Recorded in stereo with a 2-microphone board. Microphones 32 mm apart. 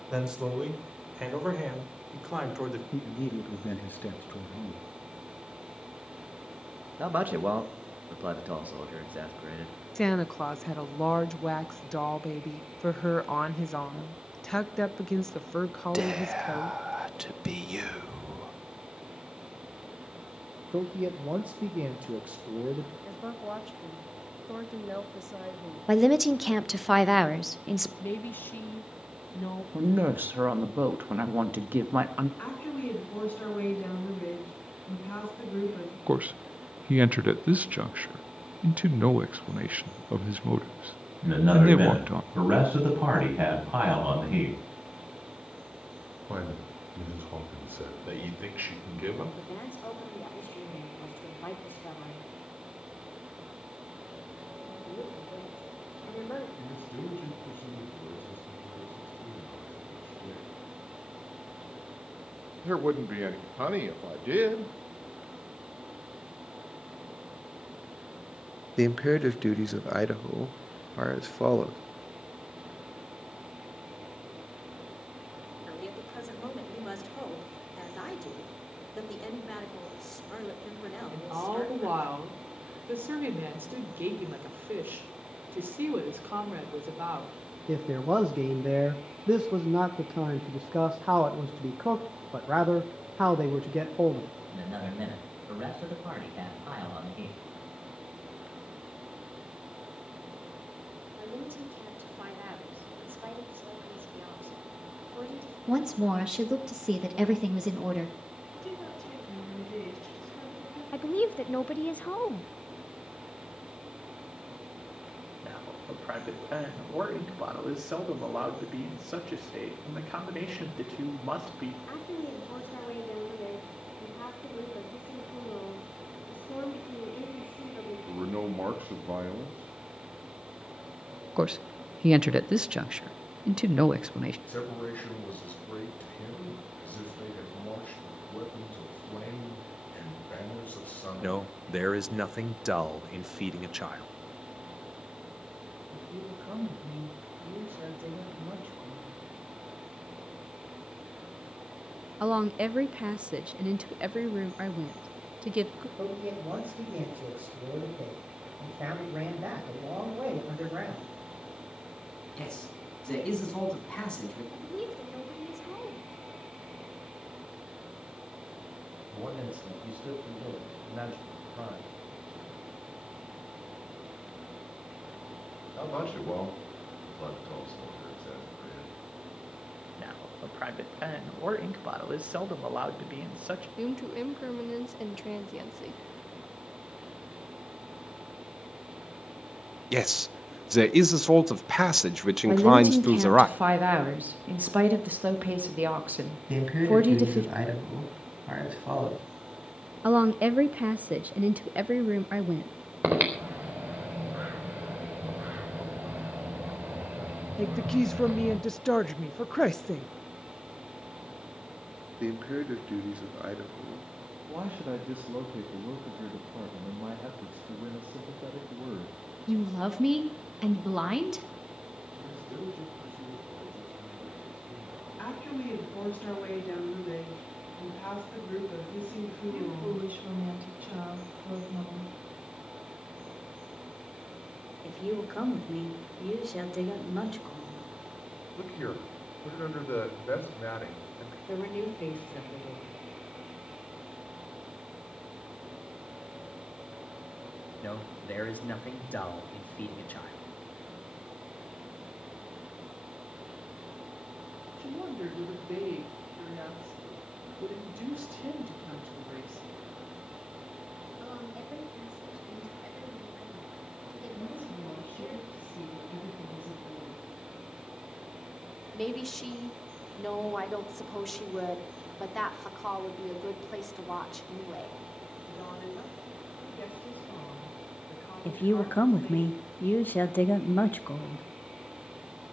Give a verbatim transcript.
Then slowly, hand over hand, he climbed toward the He immediately bent his steps toward home. "Not much, it won't," replied the tall soldier, exasperated. Santa Claus had a large wax doll baby for her on his arm, tucked up against the fur collar of his coat. To be you. Koki at once began to explore the... As Buck watched him, Thornton knelt beside him. By limiting camp to five hours... Maybe she... No. Or nurse her on the boat when I want to give my... Un- After we had forced our way down the ridge and past the group of... Of course, he entered at this juncture into no explanation of his motives. In another and they minute, walked on. The rest of the party had piled on the heap. Finally, Missus Hawkins said that you think she can give up? The dance opened the upstream was to light the sky. And emerged. In its diligent pursuit of words, there wouldn't be any honey if I did. The imperative duties of Idaho are as follows. At the present moment, we must hope, as I do, that the enigmatical Scarlet Pimpernel will start. All the while, the survey man stood gaping like a fish to see what his comrade was about. If there was game there, this was not the time to discuss how it was to be cooked, but rather how they were to get hold of it. In another minute, the rest of the party had piled on the heap. Once more, she looked to see that everything was in order. It did not take me many days to discover. I believe that nobody is home. Now, a private pen or ink bottle is seldom allowed to be in such a state, and the combination of the two must be... After we had forced our way down the ridge and past the group of distant funerals, the storm became inconceivably... There were no marks of violence. Of course, he entered at this juncture into no explanation. Separation was as great to him as if they had marched with weapons of flame and banners of sun. No, there is nothing dull in feeding a child. The people come with me. Ian says they have much for me. Along every passage and into every room I went to give... Koki at once began to explore the cave and found it ran back a long way underground. Yes. There is a sort of passage with... I believe that nobody is home. For one instant, he stood bewildered, imagining the crime. Not much, it won't, replied the tall soldier, exasperated. Now, a private pen or ink bottle is seldom allowed to be in such... Doomed to impermanence and transiency. Yes. There is a sort of passage which inclines through the rock. Five hours, in spite of the slow pace of the oxen. The imperative duties of Idaho are as follows. Along every passage and into every room I went. Take the keys from me and discharge me, for Christ's sake. The imperative duties of Idaho. Why should I dislocate the work of your department in my efforts to win a sympathetic word? You love me? And blind? After we had forced our way down the ridge and past the group of hissing funerals. You foolish romantic child, quoth Mother. If you will come with me, you shall dig up much corn. Look here, put it under the best matting. There were new faces at the door. No, there is nothing dull in feeding a child. She wondered with a vague curiosity what induced him to come to the racing. Along every passage and into every room I went, to get once more she looked to see that everything was in order. Maybe she... No, I don't suppose she would, but that jacal would be a good place to watch anyway. The dawn is up. The guests are strong. If you will come with me, you shall dig up much gold.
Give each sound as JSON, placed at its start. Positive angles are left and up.
{"t": 0.1, "sound": "a man speaking", "side_deg": -25, "distance_m": 5.0}
{"t": 2.9, "sound": "a man speaking", "side_deg": 70, "distance_m": 1.5}
{"t": 7.0, "sound": "a man speaking", "side_deg": -50, "distance_m": 1.8}
{"t": 9.9, "sound": "a woman speaking", "side_deg": 20, "distance_m": 0.9}
{"t": 15.9, "sound": "whispering", "side_deg": -20, "distance_m": 0.8}
{"t": 20.7, "sound": "a man speaking", "side_deg": -45, "distance_m": 1.3}
{"t": 23.1, "sound": "a woman speaking", "side_deg": -15, "distance_m": 1.7}
{"t": 25.9, "sound": "a woman speaking", "side_deg": -5, "distance_m": 1.0}
{"t": 28.0, "sound": "a woman speaking", "side_deg": 75, "distance_m": 1.6}
{"t": 29.7, "sound": "a woman speaking", "side_deg": -80, "distance_m": 1.7}
{"t": 32.4, "sound": "a woman speaking", "side_deg": 50, "distance_m": 9.5}
{"t": 36.1, "sound": "a man speaking", "side_deg": -45, "distance_m": 0.7}
{"t": 41.2, "sound": "a man speaking", "side_deg": -55, "distance_m": 7.0}
{"t": 46.3, "sound": "a man speaking", "side_deg": -80, "distance_m": 4.0}
{"t": 48.0, "sound": "a man speaking", "side_deg": -65, "distance_m": 3.0}
{"t": 49.4, "sound": "a woman speaking", "side_deg": 85, "distance_m": 3.0}
{"t": 54.6, "sound": "a woman speaking", "side_deg": 85, "distance_m": 4.0}
{"t": 56.6, "sound": "a man speaking", "side_deg": 80, "distance_m": 8.0}
{"t": 62.6, "sound": "a man speaking", "side_deg": -55, "distance_m": 1.7}
{"t": 68.8, "sound": "a man speaking", "side_deg": 0, "distance_m": 0.8}
{"t": 75.7, "sound": "a woman speaking", "side_deg": 10, "distance_m": 4.5}
{"t": 81.1, "sound": "a woman speaking", "side_deg": -85, "distance_m": 4.0}
{"t": 87.7, "sound": "a man speaking", "side_deg": -30, "distance_m": 1.3}
{"t": 94.5, "sound": "a man speaking", "side_deg": -60, "distance_m": 7.5}
{"t": 101.2, "sound": "a woman speaking", "side_deg": -75, "distance_m": 3.5}
{"t": 105.7, "sound": "a woman speaking", "side_deg": -25, "distance_m": 1.8}
{"t": 108.5, "sound": "a woman speaking", "side_deg": 15, "distance_m": 9.0}
{"t": 110.9, "sound": "a woman speaking", "side_deg": 45, "distance_m": 0.8}
{"t": 115.4, "sound": "a man speaking", "side_deg": -35, "distance_m": 3.0}
{"t": 121.9, "sound": "a woman speaking", "side_deg": 75, "distance_m": 3.0}
{"t": 128.1, "sound": "a man speaking", "side_deg": -70, "distance_m": 1.8}
{"t": 131.4, "sound": "a man speaking", "side_deg": -25, "distance_m": 0.8}
{"t": 134.5, "sound": "a man speaking", "side_deg": 50, "distance_m": 6.5}
{"t": 141.2, "sound": "a man speaking", "side_deg": -15, "distance_m": 0.7}
{"t": 145.9, "sound": "a woman speaking", "side_deg": -75, "distance_m": 5.5}
{"t": 152.2, "sound": "a woman speaking", "side_deg": -35, "distance_m": 0.6}
{"t": 156.0, "sound": "a man speaking", "side_deg": -70, "distance_m": 6.0}
{"t": 162.4, "sound": "a man speaking", "side_deg": 30, "distance_m": 9.0}
{"t": 164.5, "sound": "a woman speaking", "side_deg": 0, "distance_m": 3.5}
{"t": 169.1, "sound": "a man speaking", "side_deg": -40, "distance_m": 6.0}
{"t": 175.8, "sound": "a man speaking", "side_deg": 35, "distance_m": 8.5}
{"t": 180.0, "sound": "a man speaking", "side_deg": -40, "distance_m": 1.6}
{"t": 183.8, "sound": "a woman speaking", "side_deg": -5, "distance_m": 0.9}
{"t": 189.9, "sound": "a man speaking", "side_deg": -10, "distance_m": 0.6}
{"t": 192.5, "sound": "a woman speaking", "side_deg": -60, "distance_m": 1.9}
{"t": 196.5, "sound": "a man speaking", "side_deg": -45, "distance_m": 8.0}
{"t": 200.0, "sound": "a woman speaking", "side_deg": -50, "distance_m": 0.5}
{"t": 203.0, "sound": "breathing", "side_deg": -80, "distance_m": 4.0}
{"t": 207.6, "sound": "a woman speaking", "side_deg": 15, "distance_m": 0.5}
{"t": 212.2, "sound": "a man speaking", "side_deg": -35, "distance_m": 2.0}
{"t": 214.5, "sound": "a man speaking", "side_deg": -60, "distance_m": 2.0}
{"t": 219.5, "sound": "a woman speaking", "side_deg": -15, "distance_m": 1.7}
{"t": 222.2, "sound": "a man speaking", "side_deg": -60, "distance_m": 7.0}
{"t": 225.2, "sound": "a woman speaking", "side_deg": 50, "distance_m": 10.0}
{"t": 229.5, "sound": "a woman speaking", "side_deg": -50, "distance_m": 6.0}
{"t": 234.8, "sound": "a woman speaking", "side_deg": 0, "distance_m": 3.5}
{"t": 238.6, "sound": "a man speaking", "side_deg": 85, "distance_m": 4.0}
{"t": 241.5, "sound": "a woman speaking", "side_deg": 45, "distance_m": 4.0}
{"t": 247.8, "sound": "a man speaking", "side_deg": 55, "distance_m": 2.5}
{"t": 254.8, "sound": "a woman speaking", "side_deg": -70, "distance_m": 3.5}
{"t": 261.2, "sound": "a woman speaking", "side_deg": -25, "distance_m": 6.5}
{"t": 264.3, "sound": "a woman speaking", "side_deg": 55, "distance_m": 10.0}
{"t": 268.9, "sound": "a woman speaking", "side_deg": 5, "distance_m": 2.5}
{"t": 275.4, "sound": "a woman speaking", "side_deg": 55, "distance_m": 5.5}
{"t": 278.4, "sound": "a woman speaking", "side_deg": 70, "distance_m": 1.4}